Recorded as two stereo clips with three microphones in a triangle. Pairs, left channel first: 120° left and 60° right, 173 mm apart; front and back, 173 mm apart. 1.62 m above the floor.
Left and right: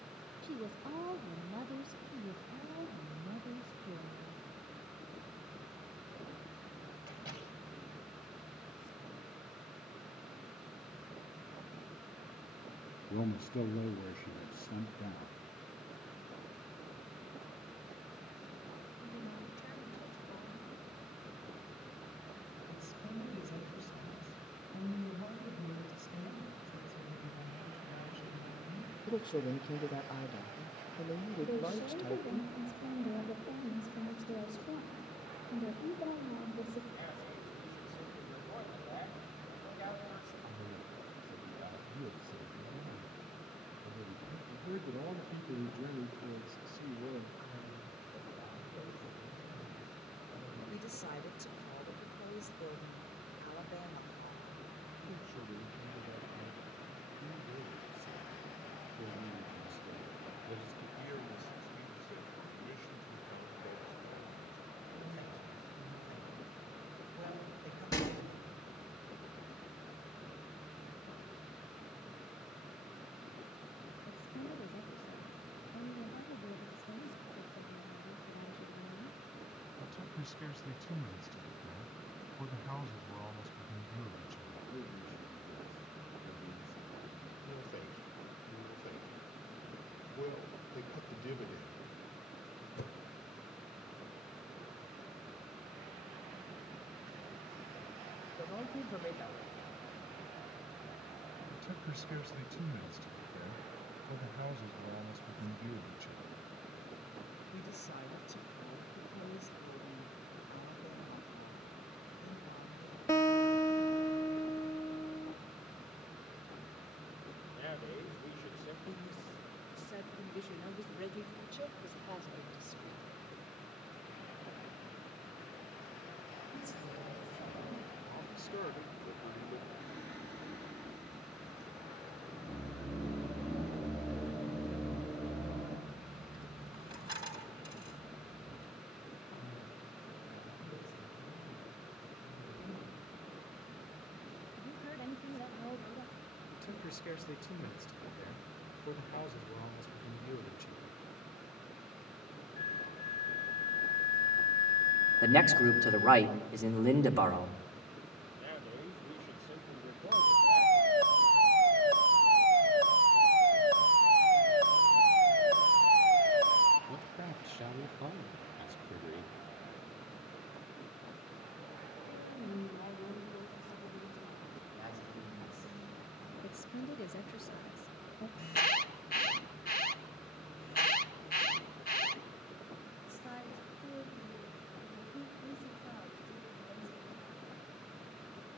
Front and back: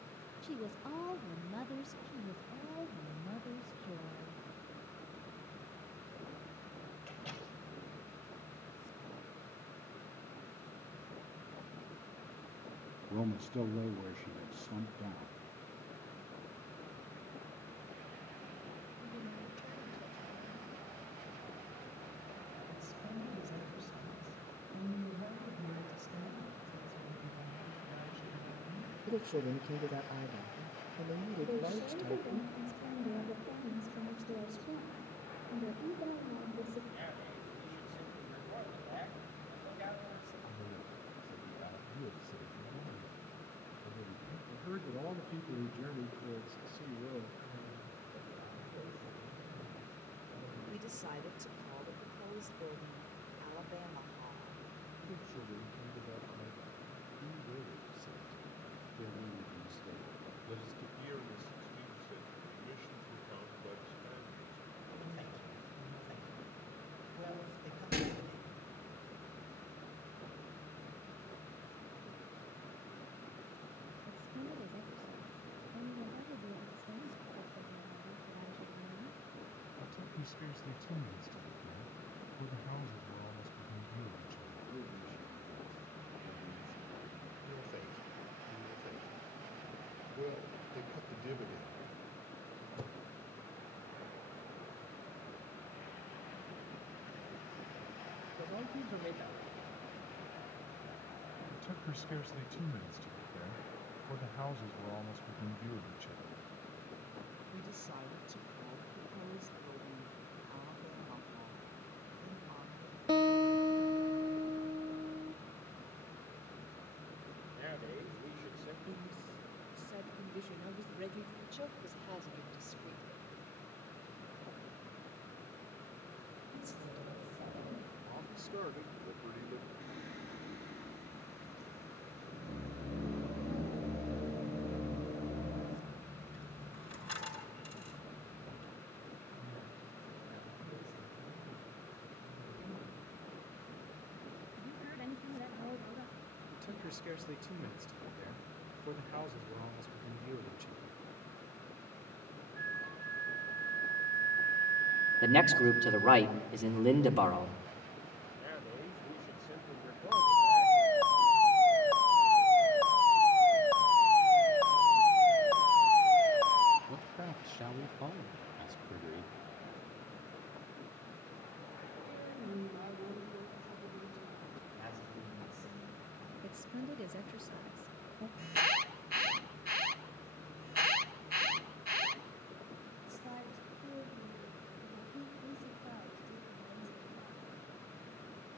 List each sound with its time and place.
0.4 s a woman speaking: 90° right, 0.6 m
2.0 s a woman speaking: 90° right, 1.2 m
7.1 s a microwave: 125° right, 9 m
13.1 s a man speaking: 135° left, 0.7 m
19.0 s a woman speaking: 165° right, 6.5 m
22.7 s a woman speaking: 165° left, 9 m
29.1 s a man speaking: straight behind, 0.7 m
31.4 s a woman speaking: 160° left, 2 m
36.9 s a man speaking: 175° right, 9.5 m
40.4 s a man speaking: 30° right, 0.7 m
44.5 s a man speaking: 100° right, 2.5 m
47.4 s a man speaking: 160° right, 8.5 m
50.7 s a woman speaking: 140° left, 1.1 m
55.0 s a man speaking: 105° right, 1.4 m
57.2 s a man speaking: 115° right, 1.4 m
61.0 s a man speaking: 125° left, 0.9 m
64.9 s a man speaking: 135° right, 8 m
67.9 s a gunshot: 175° right, 1.7 m
74.1 s a woman speaking: 145° left, 0.7 m
79.8 s a man speaking: 30° left, 0.9 m
84.7 s a man speaking: 150° left, 3 m
87.4 s a man speaking: 155° left, 1.6 m
92.8 s a whoosh: 120° left, 0.7 m
98.3 s a man speaking: 165° right, 1.5 m
101.5 s a man speaking: 80° right, 1.0 m
107.5 s a woman speaking: 125° left, 1.3 m
113.1 s a guitar: 170° left, 1.1 m
117.5 s a man speaking: 170° left, 2.5 m
118.9 s a woman speaking: 150° right, 2.5 m
121.4 s a woman speaking: 120° right, 2.5 m
126.5 s a woman speaking: 165° left, 5.5 m
128.1 s a man speaking: 150° left, 1.2 m
129.8 s singing: 160° right, 8.5 m
135.9 s a dropped coin: 125° right, 6 m
139.3 s a man speaking: 165° left, 6.5 m
144.6 s a woman speaking: 175° right, 1.6 m
146.5 s a man speaking: 150° left, 1.2 m
152.6 s a flute: 175° right, 1.9 m
155.2 s a man speaking: 130° right, 2.5 m
158.4 s a man speaking: 105° right, 1.6 m
160.1 s a fire alarm: 75° right, 1.0 m
166.9 s a man speaking: 110° right, 0.8 m
172.0 s a woman speaking: 165° left, 2 m
174.8 s a man speaking: 130° right, 10 m
176.4 s a woman speaking: 145° left, 0.8 m
178.4 s an alarm: 150° left, 1.3 m
183.0 s a woman speaking: 160° right, 7.5 m